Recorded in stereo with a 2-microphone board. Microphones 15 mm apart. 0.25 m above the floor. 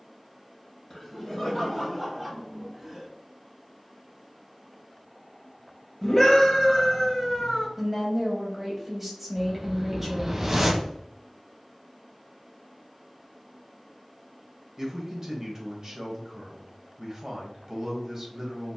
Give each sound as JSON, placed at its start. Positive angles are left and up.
{"t": 0.9, "sound": "laughter", "side_deg": 30, "distance_m": 1.5}
{"t": 6.0, "sound": "a scream", "side_deg": 25, "distance_m": 1.0}
{"t": 7.8, "sound": "a woman speaking", "side_deg": -10, "distance_m": 1.0}
{"t": 9.4, "sound": "a whoosh", "side_deg": -20, "distance_m": 0.7}
{"t": 14.8, "sound": "a man speaking", "side_deg": -30, "distance_m": 1.6}